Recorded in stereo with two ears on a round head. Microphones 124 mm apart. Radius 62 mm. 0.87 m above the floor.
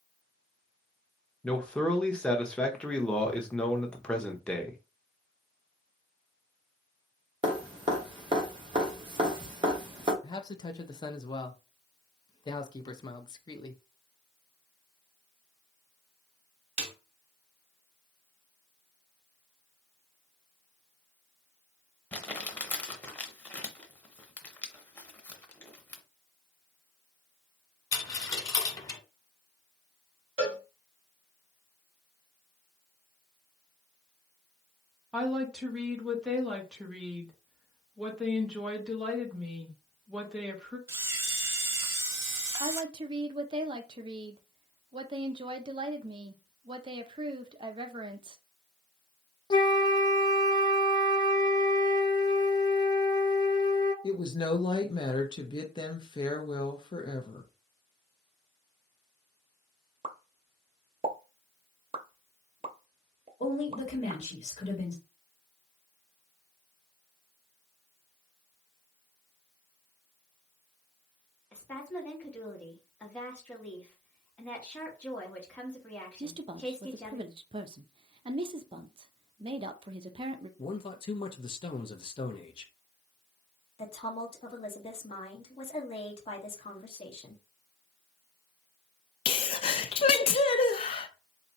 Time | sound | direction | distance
1.4 | a man speaking | 10° left (ahead or behind) | 0.8 m
7.4 | dripping | 35° right (ahead or behind) | 1.3 m
10.2 | a man speaking | 30° left (ahead or behind) | 0.6 m
16.8 | a snare drum | 40° right (ahead or behind) | 0.6 m
22.1 | crumpling | 10° left (ahead or behind) | 0.7 m
27.9 | a dropped coin | 25° left (ahead or behind) | 1.1 m
30.4 | a cowbell | 45° right (ahead or behind) | 2.5 m
35.1 | a woman speaking | 5° right (ahead or behind) | 1.3 m
40.9 | a camera shutter | 20° right (ahead or behind) | 0.7 m
42.6 | a woman speaking | 35° right (ahead or behind) | 0.5 m
49.5 | a flute | 30° left (ahead or behind) | 0.6 m
54.0 | a woman speaking | 30° left (ahead or behind) | 0.6 m
60.0 | a pop | 40° right (ahead or behind) | 0.5 m
63.4 | a woman speaking | 50° left (ahead or behind) | 1.6 m
71.5 | a woman speaking | 10° left (ahead or behind) | 1.5 m
76.2 | a woman speaking | 40° right (ahead or behind) | 0.5 m
80.6 | a man speaking | 35° left (ahead or behind) | 0.6 m
83.8 | a woman speaking | 40° left (ahead or behind) | 1.1 m
89.2 | a sneeze | 40° left (ahead or behind) | 0.5 m